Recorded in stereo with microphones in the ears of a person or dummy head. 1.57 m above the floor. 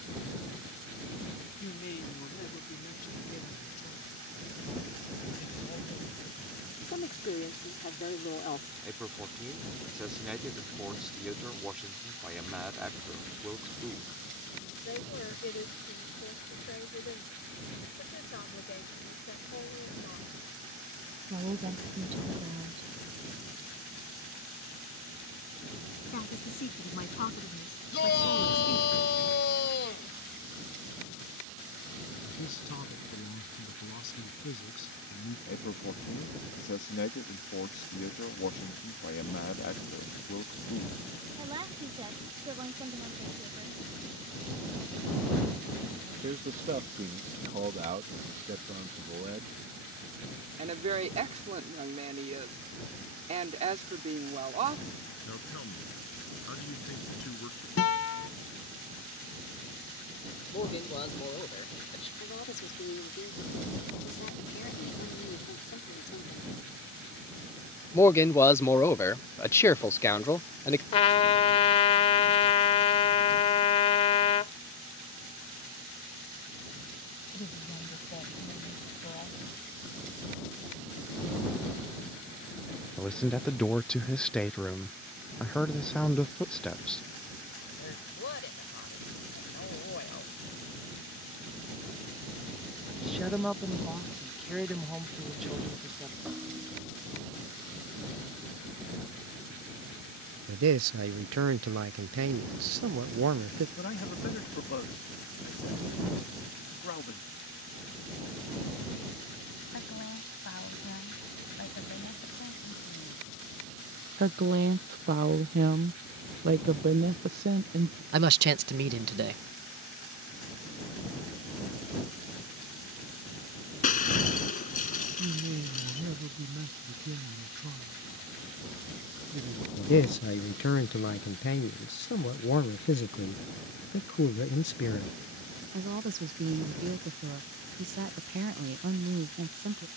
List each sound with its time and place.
1.6 s a man speaking: 55° left (ahead or behind); by 6.8 s 40° left (ahead or behind)
6.8 s a man speaking: 45° left (ahead or behind)
8.8 s a man speaking: centre (ahead or behind)
14.8 s a woman speaking: 55° left (ahead or behind)
21.3 s a woman speaking: 30° right (ahead or behind)
26.1 s a woman speaking: 50° left (ahead or behind)
27.9 s a shout: 55° left (ahead or behind)
32.2 s a man speaking: 70° left (ahead or behind)
35.5 s a man speaking: 60° left (ahead or behind)
41.4 s a woman speaking: 25° right (ahead or behind)
46.2 s a man speaking: 40° right (ahead or behind)
50.6 s a woman speaking: 35° right (ahead or behind)
55.2 s a man speaking: 90° left
57.8 s a guitar: 80° left
60.5 s a man speaking: 35° left (ahead or behind)
62.2 s a woman speaking: 55° left (ahead or behind)
67.9 s a man speaking: 15° left (ahead or behind)
70.9 s a trumpet: 30° left (ahead or behind)
77.3 s a woman speaking: 35° left (ahead or behind)
83.0 s a man speaking: centre (ahead or behind)
87.8 s a woman speaking: 65° left (ahead or behind)
93.0 s a woman speaking: 5° right (ahead or behind)
96.2 s a ringtone: 5° right (ahead or behind)
100.5 s a man speaking: 75° right (ahead or behind)
103.8 s a man speaking: 60° left (ahead or behind)
109.7 s a woman speaking: 65° left (ahead or behind)
114.2 s a woman speaking: 55° right (ahead or behind)
118.1 s a man speaking: 60° right (ahead or behind)
123.8 s breaking glass: 45° left (ahead or behind)
125.2 s a man speaking: 75° right (ahead or behind)
129.8 s a man speaking: 65° left (ahead or behind)
135.7 s a woman speaking: 45° right (ahead or behind)